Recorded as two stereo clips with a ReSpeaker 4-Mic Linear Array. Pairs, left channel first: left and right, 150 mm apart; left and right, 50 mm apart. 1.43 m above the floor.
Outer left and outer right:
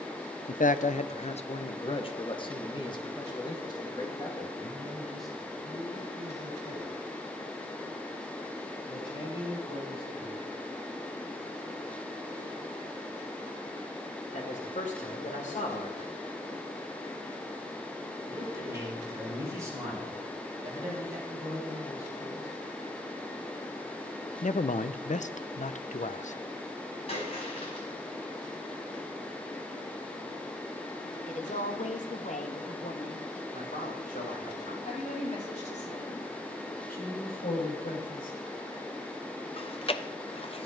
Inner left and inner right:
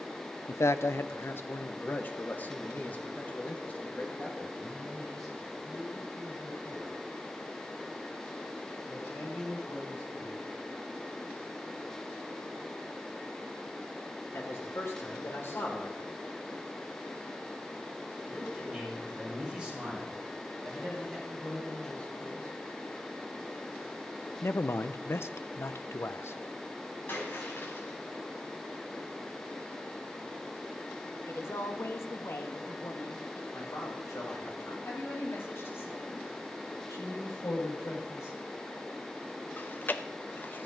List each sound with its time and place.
0.5 s a man speaking: 65° left (ahead or behind), 0.6 m; by 4.5 s 25° left (ahead or behind), 3 m
4.6 s a man speaking: centre (ahead or behind), 7.5 m
8.9 s a man speaking: 35° left (ahead or behind), 8 m
14.3 s a man speaking: 60° left (ahead or behind), 2.5 m
18.3 s a man speaking: 20° right (ahead or behind), 5.5 m
21.3 s a man speaking: 25° left (ahead or behind), 4.5 m
24.4 s a man speaking: 55° left (ahead or behind), 0.6 m
27.1 s a splash: 40° left (ahead or behind), 5 m
31.3 s a woman speaking: 55° left (ahead or behind), 1.6 m
33.5 s a man speaking: 60° left (ahead or behind), 6.5 m
34.8 s a woman speaking: 50° left (ahead or behind), 5.5 m
36.9 s a woman speaking: 70° left (ahead or behind), 6 m
39.6 s chewing: 40° left (ahead or behind), 0.7 m